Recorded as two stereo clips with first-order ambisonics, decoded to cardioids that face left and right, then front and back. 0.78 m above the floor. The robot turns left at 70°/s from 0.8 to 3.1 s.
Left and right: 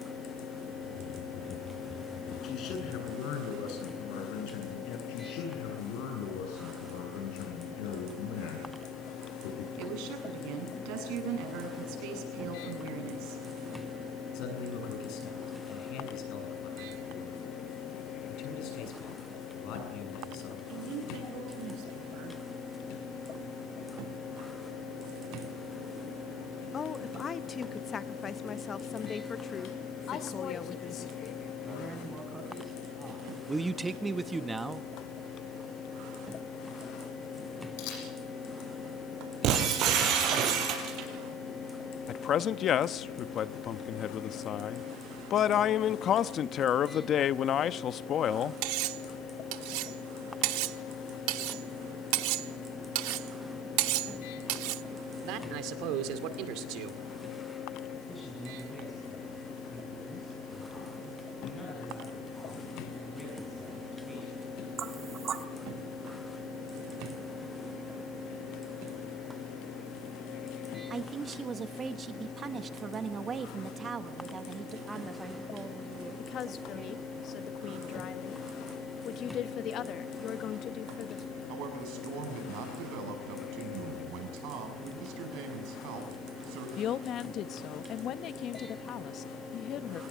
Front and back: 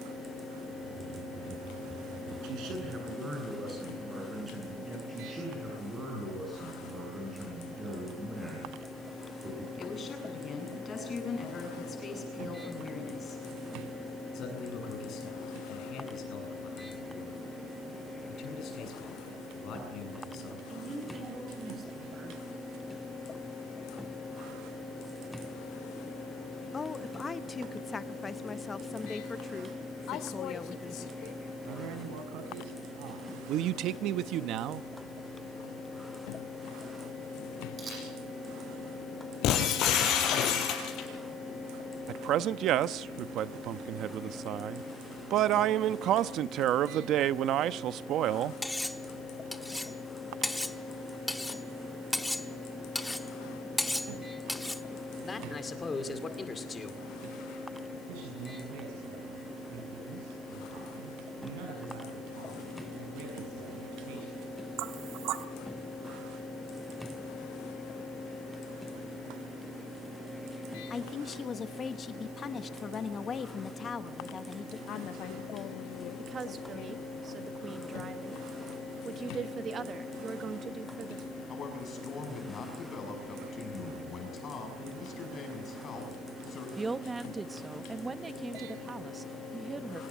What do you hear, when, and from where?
2.4 s a man speaking: 150° left, 9.5 m; by 5.0 s 105° left, 9.5 m
5.1 s a man speaking: 105° left, 8.5 m
9.8 s a woman speaking: 70° right, 8 m
14.3 s a man speaking: 55° left, 7.5 m
20.7 s a woman speaking: 115° right, 8 m
26.7 s a woman speaking: 55° left, 0.6 m
30.1 s a woman speaking: 40° left, 2.5 m
31.6 s a man speaking: 165° right, 5 m
33.5 s a man speaking: 165° right, 0.7 m
37.8 s a camera shutter: 110° left, 9.5 m
39.4 s breaking glass: 45° right, 5 m
42.1 s a man speaking: 140° left, 0.7 m
48.6 s cutlery clinking: 85° right, 0.8 m
55.2 s a man speaking: 75° right, 2.5 m
58.1 s a man speaking: 170° left, 6.5 m
64.8 s knocking: 150° right, 1.2 m
70.9 s a man speaking: 50° right, 1.1 m
74.9 s a woman speaking: 15° right, 1.4 m
76.2 s a woman speaking: 125° left, 1.1 m
81.5 s a man speaking: 65° right, 6 m
86.8 s a woman speaking: 110° left, 0.6 m